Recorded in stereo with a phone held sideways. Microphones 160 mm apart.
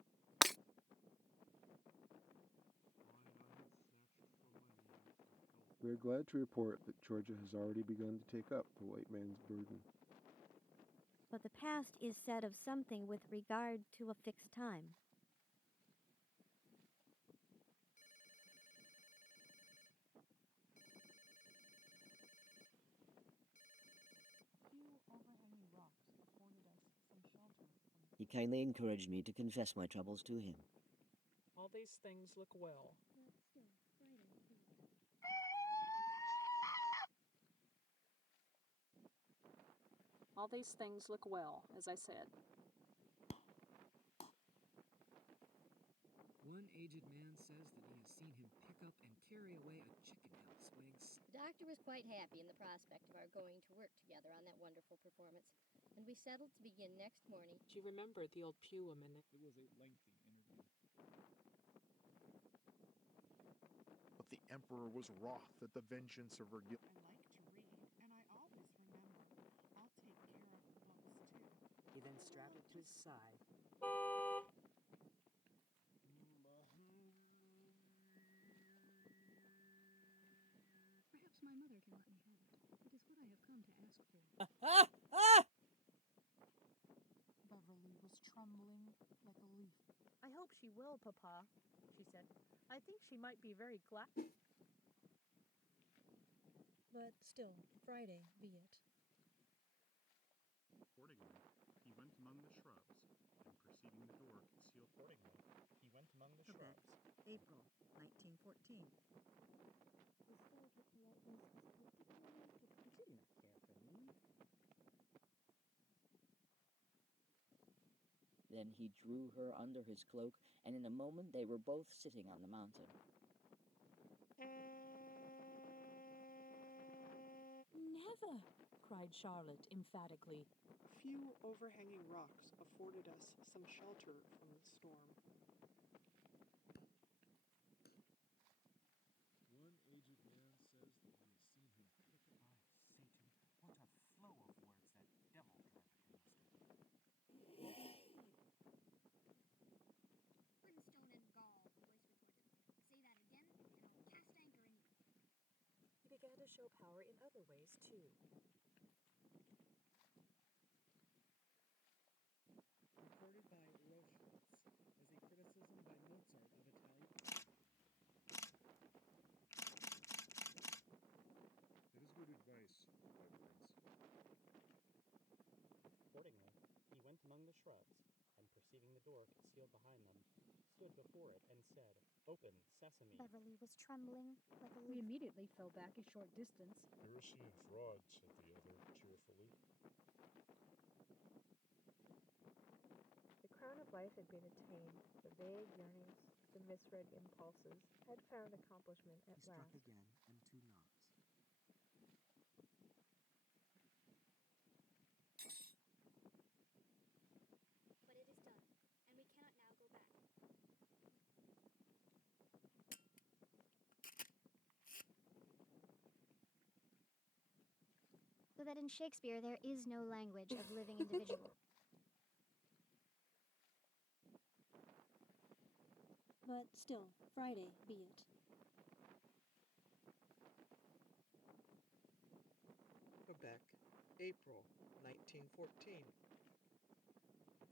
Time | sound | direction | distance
0.4 | breaking glass | centre (ahead or behind) | ?
3.0 | a man speaking | 45° left (ahead or behind) | ?
5.8 | a man speaking | 15° right (ahead or behind) | ?
11.3 | a woman speaking | 10° left (ahead or behind) | ?
18.0 | a ringtone | 50° left (ahead or behind) | ?
24.5 | a woman speaking | 30° right (ahead or behind) | ?
28.2 | a man speaking | 45° right (ahead or behind) | ?
31.6 | a woman speaking | 60° left (ahead or behind) | ?
33.1 | a woman speaking | 75° left (ahead or behind) | ?
35.2 | a scream | 20° left (ahead or behind) | ?
40.4 | a woman speaking | 25° right (ahead or behind) | ?
43.3 | an explosion | 45° left (ahead or behind) | ?
46.4 | a man speaking | 85° right | ?
51.3 | a woman speaking | 60° right (ahead or behind) | ?
57.7 | a woman speaking | 40° left (ahead or behind) | ?
59.3 | a man speaking | 45° left (ahead or behind) | ?
64.2 | a man speaking | 5° right (ahead or behind) | ?
66.9 | a woman speaking | 55° right (ahead or behind) | ?
71.9 | a man speaking | 25° right (ahead or behind) | ?
73.8 | a car horn | 10° left (ahead or behind) | ?
76.0 | singing | 50° left (ahead or behind) | ?
81.1 | a woman speaking | 70° right (ahead or behind) | ?
84.4 | a scream | 45° right (ahead or behind) | ?
87.4 | a woman speaking | 30° left (ahead or behind) | ?
90.2 | a woman speaking | 20° left (ahead or behind) | ?
94.2 | a whoosh | 75° left (ahead or behind) | ?
96.9 | a woman speaking | 80° right | ?
101.0 | a man speaking | 5° left (ahead or behind) | ?
105.0 | a man speaking | 50° right (ahead or behind) | ?
106.5 | a woman speaking | 15° right (ahead or behind) | ?
110.3 | a woman speaking | 40° left (ahead or behind) | ?
112.8 | a man speaking | 20° left (ahead or behind) | ?
118.5 | a man speaking | 45° right (ahead or behind) | ?
124.4 | a trumpet | 65° left (ahead or behind) | ?
127.7 | a woman speaking | 35° left (ahead or behind) | ?
130.8 | a woman speaking | 50° left (ahead or behind) | ?
136.8 | an explosion | 85° left | ?
139.5 | a man speaking | 35° left (ahead or behind) | ?
142.4 | a man speaking | 10° left (ahead or behind) | ?
147.3 | a zipper | 35° left (ahead or behind) | ?
150.6 | a woman speaking | 65° left (ahead or behind) | ?
156.0 | a woman speaking | 15° right (ahead or behind) | ?
163.0 | a man speaking | 60° left (ahead or behind) | ?
167.2 | a camera shutter | 15° left (ahead or behind) | ?
171.9 | a man speaking | 85° left | ?
176.1 | a man speaking | 50° right (ahead or behind) | ?
183.1 | a woman speaking | 15° left (ahead or behind) | ?
184.9 | a woman speaking | 10° right (ahead or behind) | ?
187.0 | a man speaking | 55° left (ahead or behind) | ?
193.4 | a woman speaking | 15° left (ahead or behind) | ?
199.4 | a man speaking | 20° right (ahead or behind) | ?
205.4 | cutlery clinking | 90° right | ?
208.1 | a woman speaking | 65° right (ahead or behind) | ?
212.9 | a camera shutter | 60° left (ahead or behind) | ?
218.6 | a woman speaking | 5° left (ahead or behind) | ?
220.5 | a giggle | 20° left (ahead or behind) | ?
226.5 | a woman speaking | 35° left (ahead or behind) | ?
233.3 | a woman speaking | 70° left (ahead or behind) | ?